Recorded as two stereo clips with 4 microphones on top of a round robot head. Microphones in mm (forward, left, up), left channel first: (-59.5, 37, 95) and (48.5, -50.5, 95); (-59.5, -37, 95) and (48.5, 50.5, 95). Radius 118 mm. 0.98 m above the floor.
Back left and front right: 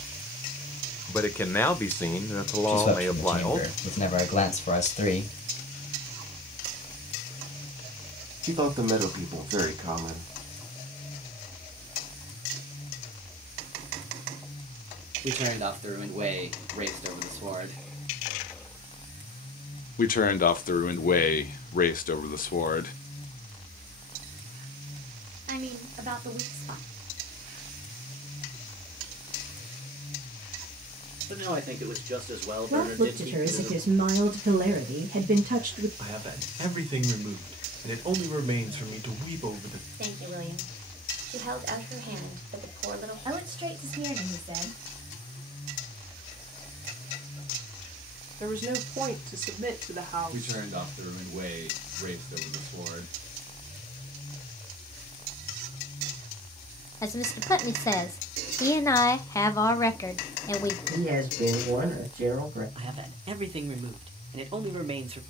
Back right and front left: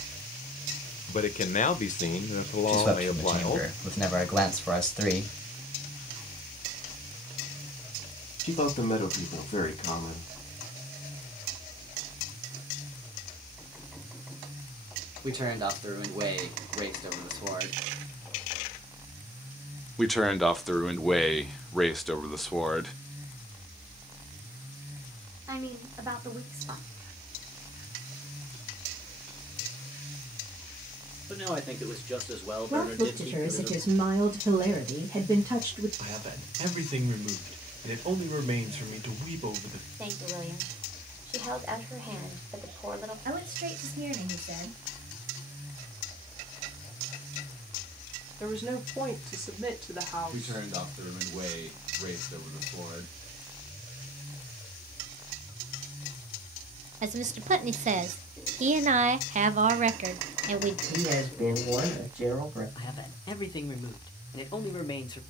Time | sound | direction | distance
1.1 | a man speaking | 145° right | 0.6 m
2.7 | a man speaking | 135° left | 1.1 m
8.4 | a man speaking | 100° right | 1.3 m
15.2 | a man speaking | 15° right | 1.4 m
20.0 | a man speaking | 130° left | 0.6 m
25.5 | a woman speaking | 30° right | 1.5 m
31.3 | a man speaking | 50° right | 1.6 m
32.7 | a woman speaking | 30° right | 0.9 m
36.0 | a man speaking | straight ahead | 1.5 m
40.0 | a woman speaking | 40° right | 1.9 m
43.2 | a woman speaking | 20° left | 1.4 m
48.4 | a woman speaking | 50° right | 1.6 m
50.3 | a man speaking | 20° right | 1.4 m
57.0 | a woman speaking | 70° left | 0.6 m
60.9 | a man speaking | 45° right | 2 m
62.8 | a man speaking | 85° right | 0.8 m